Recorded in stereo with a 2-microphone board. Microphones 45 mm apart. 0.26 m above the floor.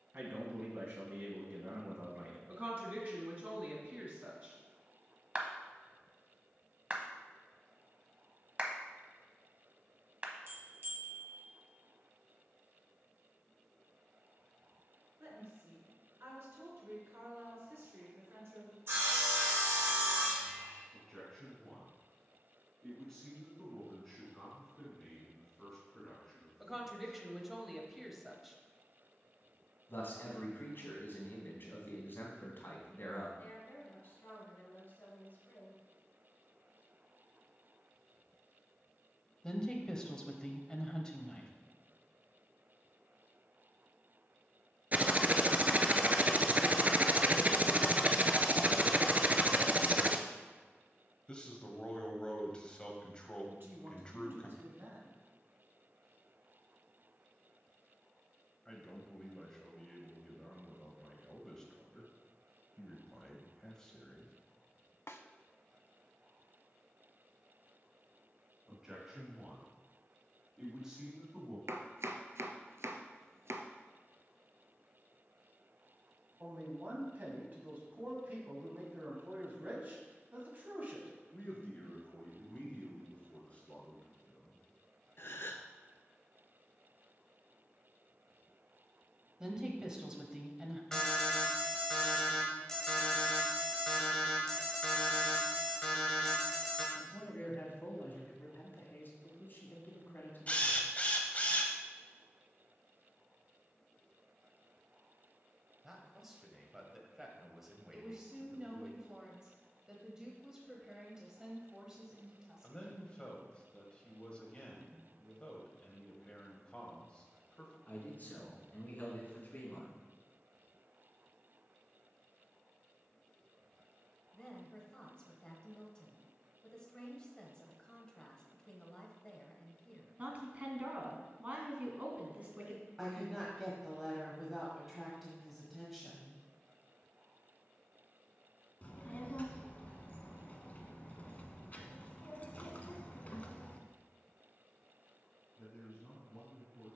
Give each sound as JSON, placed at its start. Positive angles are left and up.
{"t": 0.1, "sound": "a man speaking", "side_deg": -50, "distance_m": 1.7}
{"t": 2.5, "sound": "a woman speaking", "side_deg": -45, "distance_m": 1.9}
{"t": 5.3, "sound": "a clap", "side_deg": -30, "distance_m": 1.0}
{"t": 10.5, "sound": "a bell", "side_deg": -65, "distance_m": 1.9}
{"t": 15.2, "sound": "a woman speaking", "side_deg": -70, "distance_m": 3.5}
{"t": 18.9, "sound": "sawing", "side_deg": -60, "distance_m": 3.0}
{"t": 20.9, "sound": "a man speaking", "side_deg": 5, "distance_m": 3.5}
{"t": 26.6, "sound": "a woman speaking", "side_deg": -5, "distance_m": 1.2}
{"t": 29.9, "sound": "a man speaking", "side_deg": 50, "distance_m": 2.0}
{"t": 33.4, "sound": "a woman speaking", "side_deg": 45, "distance_m": 2.0}
{"t": 39.4, "sound": "a woman speaking", "side_deg": 15, "distance_m": 0.9}
{"t": 44.9, "sound": "typing on a keyboard", "side_deg": -35, "distance_m": 0.6}
{"t": 51.3, "sound": "a man speaking", "side_deg": 20, "distance_m": 1.4}
{"t": 53.5, "sound": "a man speaking", "side_deg": -55, "distance_m": 2.0}
{"t": 58.6, "sound": "a man speaking", "side_deg": 10, "distance_m": 1.0}
{"t": 65.1, "sound": "a snare drum", "side_deg": 70, "distance_m": 0.5}
{"t": 68.7, "sound": "a man speaking", "side_deg": -15, "distance_m": 1.7}
{"t": 71.7, "sound": "chopping", "side_deg": -85, "distance_m": 0.8}
{"t": 76.4, "sound": "a man speaking", "side_deg": -40, "distance_m": 1.8}
{"t": 81.3, "sound": "a man speaking", "side_deg": 30, "distance_m": 2.5}
{"t": 85.2, "sound": "a gasp", "side_deg": 65, "distance_m": 0.6}
{"t": 89.4, "sound": "a woman speaking", "side_deg": -20, "distance_m": 1.2}
{"t": 90.9, "sound": "an alarm", "side_deg": 10, "distance_m": 1.8}
{"t": 97.0, "sound": "a man speaking", "side_deg": 50, "distance_m": 1.7}
{"t": 100.5, "sound": "a drill", "side_deg": 30, "distance_m": 1.1}
{"t": 105.8, "sound": "a man speaking", "side_deg": -10, "distance_m": 1.3}
{"t": 107.9, "sound": "a woman speaking", "side_deg": -15, "distance_m": 1.0}
{"t": 112.6, "sound": "a man speaking", "side_deg": 25, "distance_m": 1.4}
{"t": 117.9, "sound": "a man speaking", "side_deg": 35, "distance_m": 3.0}
{"t": 124.3, "sound": "a woman speaking", "side_deg": 20, "distance_m": 1.3}
{"t": 130.2, "sound": "a woman speaking", "side_deg": -35, "distance_m": 2.5}
{"t": 133.0, "sound": "a woman speaking", "side_deg": -5, "distance_m": 1.3}
{"t": 138.8, "sound": "a child speaking", "side_deg": 35, "distance_m": 1.3}
{"t": 145.6, "sound": "a man speaking", "side_deg": 20, "distance_m": 2.0}